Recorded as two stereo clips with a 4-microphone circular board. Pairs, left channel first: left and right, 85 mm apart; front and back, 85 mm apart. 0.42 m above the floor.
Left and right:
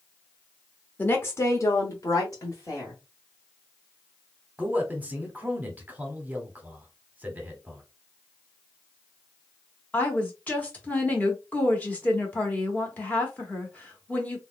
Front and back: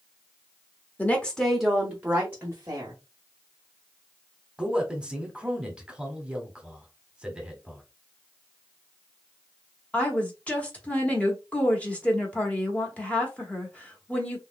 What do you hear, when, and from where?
1.0 s a woman speaking: 45° left, 0.8 m; by 3.0 s 130° left, 1.4 m
4.6 s a man speaking: 120° right, 0.9 m
9.9 s a woman speaking: 50° left, 1.1 m